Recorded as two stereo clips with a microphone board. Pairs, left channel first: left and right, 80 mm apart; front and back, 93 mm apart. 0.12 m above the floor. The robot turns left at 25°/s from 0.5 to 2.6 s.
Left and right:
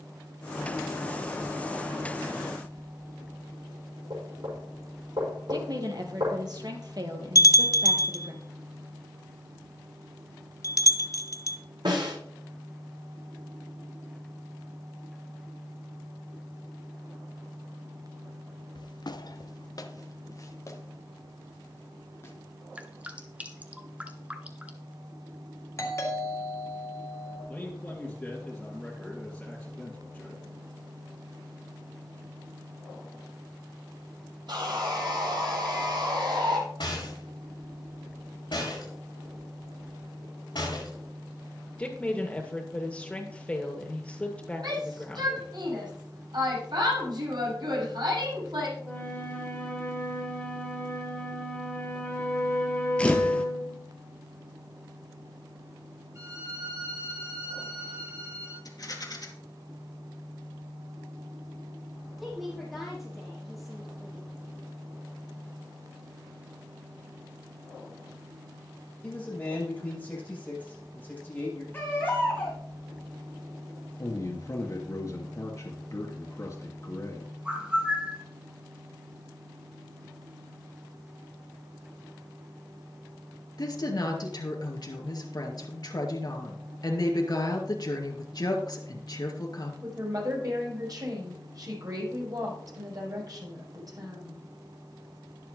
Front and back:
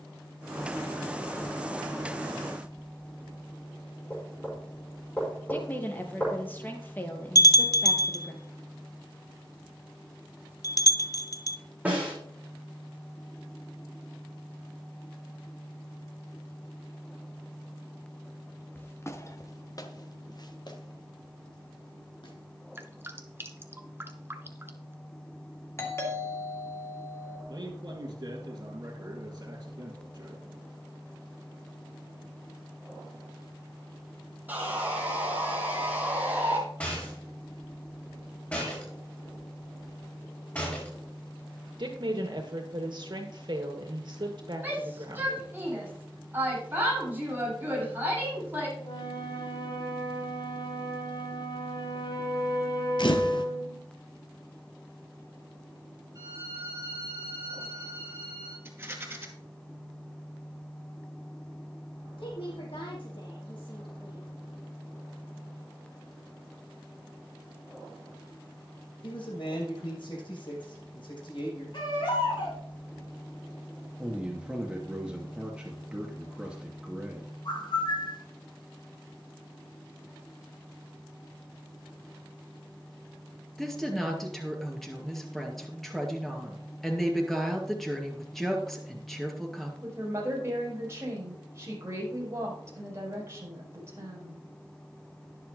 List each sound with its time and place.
4.1 s knocking: 75° right, 5.5 m
5.5 s a woman speaking: 65° right, 2.5 m
7.3 s a bell: 45° left, 0.6 m
11.8 s a snare drum: 105° right, 7 m
18.8 s footsteps: 65° left, 1.2 m; by 22.3 s 30° left, 3 m
22.8 s dripping: 145° right, 1.0 m
25.8 s a doorbell: 50° left, 3 m
27.5 s a man speaking: 165° left, 2 m
34.5 s sawing: 110° right, 2.5 m
36.8 s a rattle: 70° left, 6 m
41.8 s a woman speaking: 160° left, 2.5 m
44.6 s a shout: 115° right, 6.5 m
48.8 s a flute: 20° left, 4 m
53.0 s a camera shutter: 15° left, 1.0 m
56.1 s a violin: 130° right, 5.5 m
58.6 s a rattle: 120° left, 2 m
62.2 s a woman speaking: straight ahead, 4.5 m
69.0 s a man speaking: 25° left, 7 m
71.7 s a baby crying: 25° left, 4.5 m
74.0 s a man speaking: 105° left, 2 m
77.5 s a bird: 15° right, 1.2 m
83.6 s a woman speaking: 85° left, 2 m
89.8 s a woman speaking: 125° right, 5.5 m